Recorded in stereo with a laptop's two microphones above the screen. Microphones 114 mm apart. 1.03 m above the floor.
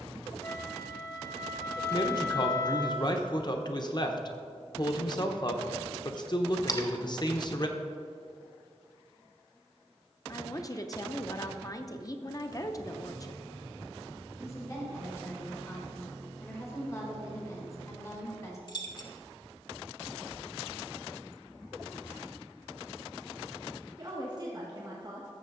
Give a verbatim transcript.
Merodchikov drew his right foot up to his left, pulled himself up, but still looked at her with the same serenity. I want you to tell me what I'll find to eat when I go to the orchard. Missus Benthead is going to be awesome, and her husband Love of Independence and Love and Prevent. He always did like him, I thought.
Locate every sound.
0.4 s a flute: 30° left (ahead or behind), 1.1 m
1.9 s a man speaking: 40° left (ahead or behind), 0.9 m
6.7 s a splash: 35° left (ahead or behind), 0.9 m
10.3 s a woman speaking: 30° left (ahead or behind), 0.6 m
14.4 s a woman speaking: 25° left (ahead or behind), 3.5 m
18.7 s keys jangling: 40° left (ahead or behind), 1.0 m
24.0 s a woman speaking: 35° right (ahead or behind), 1.5 m